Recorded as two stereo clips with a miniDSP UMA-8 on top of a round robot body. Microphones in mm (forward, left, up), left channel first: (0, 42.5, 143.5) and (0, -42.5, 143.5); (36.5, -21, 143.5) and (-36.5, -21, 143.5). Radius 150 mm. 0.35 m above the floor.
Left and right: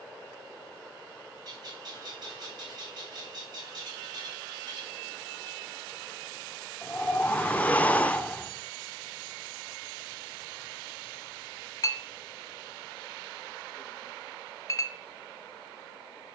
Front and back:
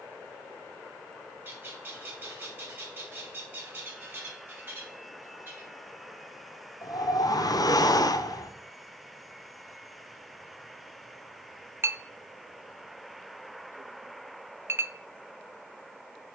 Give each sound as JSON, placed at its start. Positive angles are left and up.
{"t": 1.4, "sound": "a bird", "azimuth_deg": -125, "distance_m": 3.0}
{"t": 6.8, "sound": "a whoosh", "azimuth_deg": 20, "distance_m": 0.6}
{"t": 11.8, "sound": "a clink", "azimuth_deg": 135, "distance_m": 0.6}